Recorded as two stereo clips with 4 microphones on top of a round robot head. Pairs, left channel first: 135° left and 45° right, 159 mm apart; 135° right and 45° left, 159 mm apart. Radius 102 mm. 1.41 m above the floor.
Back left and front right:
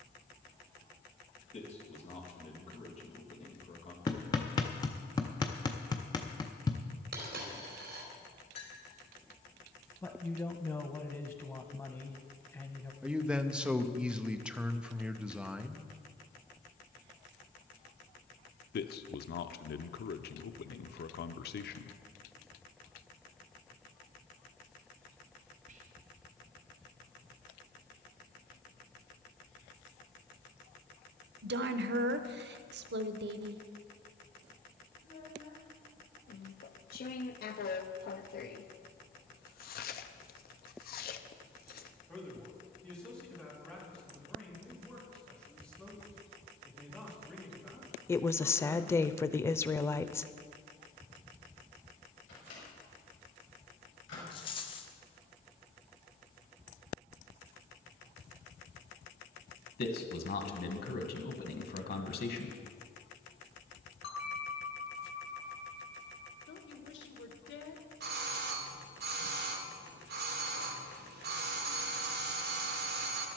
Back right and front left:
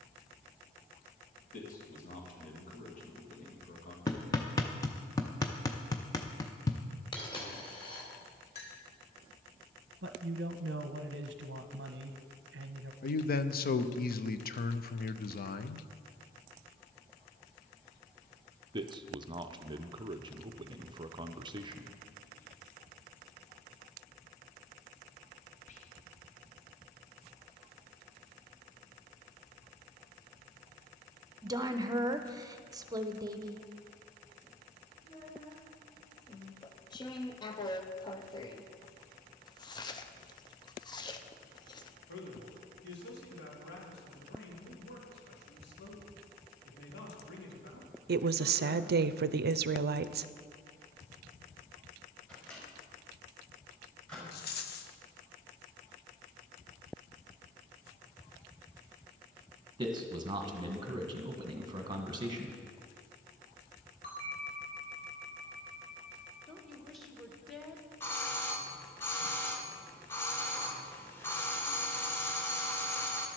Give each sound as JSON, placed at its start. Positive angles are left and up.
{"t": 1.5, "sound": "a man speaking", "azimuth_deg": -175, "distance_m": 2.5}
{"t": 4.1, "sound": "hammering", "azimuth_deg": 175, "distance_m": 0.5}
{"t": 7.1, "sound": "a dropped coin", "azimuth_deg": -75, "distance_m": 2.5}
{"t": 8.6, "sound": "a clink", "azimuth_deg": -170, "distance_m": 2.0}
{"t": 10.0, "sound": "a man speaking", "azimuth_deg": 60, "distance_m": 0.7}
{"t": 13.0, "sound": "a man speaking", "azimuth_deg": -130, "distance_m": 0.8}
{"t": 18.7, "sound": "a man speaking", "azimuth_deg": 110, "distance_m": 0.6}
{"t": 25.7, "sound": "whispering", "azimuth_deg": -90, "distance_m": 1.1}
{"t": 31.4, "sound": "a woman speaking", "azimuth_deg": -25, "distance_m": 0.7}
{"t": 35.0, "sound": "a child speaking", "azimuth_deg": 160, "distance_m": 6.5}
{"t": 36.3, "sound": "chewing", "azimuth_deg": 160, "distance_m": 0.7}
{"t": 42.1, "sound": "a man speaking", "azimuth_deg": -140, "distance_m": 3.0}
{"t": 48.1, "sound": "a woman speaking", "azimuth_deg": 60, "distance_m": 0.5}
{"t": 52.3, "sound": "a microwave", "azimuth_deg": 140, "distance_m": 5.5}
{"t": 54.3, "sound": "a rattle", "azimuth_deg": -165, "distance_m": 0.9}
{"t": 59.8, "sound": "a man speaking", "azimuth_deg": 110, "distance_m": 1.6}
{"t": 64.0, "sound": "a bell", "azimuth_deg": 105, "distance_m": 1.9}
{"t": 66.5, "sound": "a woman speaking", "azimuth_deg": 135, "distance_m": 1.6}
{"t": 68.0, "sound": "a doorbell", "azimuth_deg": -60, "distance_m": 1.4}